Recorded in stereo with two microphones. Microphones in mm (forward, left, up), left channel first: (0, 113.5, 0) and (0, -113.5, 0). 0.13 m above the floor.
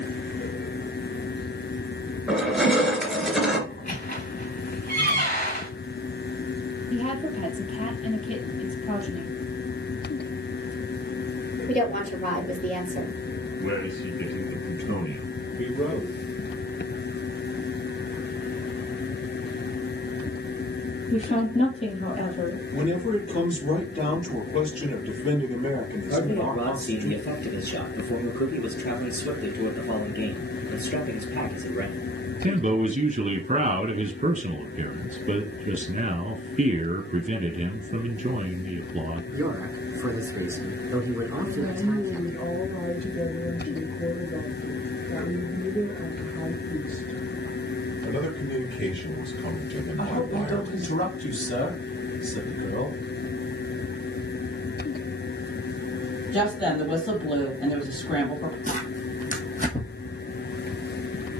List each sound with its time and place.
2.3 s crushing: centre (ahead or behind), 2 m
3.7 s a squeak: 35° left (ahead or behind), 4 m
6.9 s a woman speaking: 30° left (ahead or behind), 3 m
11.7 s a woman speaking: 35° left (ahead or behind), 3.5 m
13.6 s a man speaking: 50° left (ahead or behind), 3 m
15.6 s a man speaking: 50° left (ahead or behind), 2.0 m
21.1 s a woman speaking: 30° left (ahead or behind), 3.5 m
22.7 s a man speaking: 25° left (ahead or behind), 3.5 m
26.1 s a man speaking: 45° left (ahead or behind), 2.5 m
32.4 s a man speaking: 35° right (ahead or behind), 1.4 m
39.3 s a man speaking: 10° right (ahead or behind), 1.2 m
41.4 s a woman speaking: 45° left (ahead or behind), 2 m
48.0 s a man speaking: 40° left (ahead or behind), 2.5 m
50.0 s a man speaking: 40° left (ahead or behind), 3 m
56.3 s a woman speaking: 20° left (ahead or behind), 4 m
58.7 s tearing paper: 35° left (ahead or behind), 1.7 m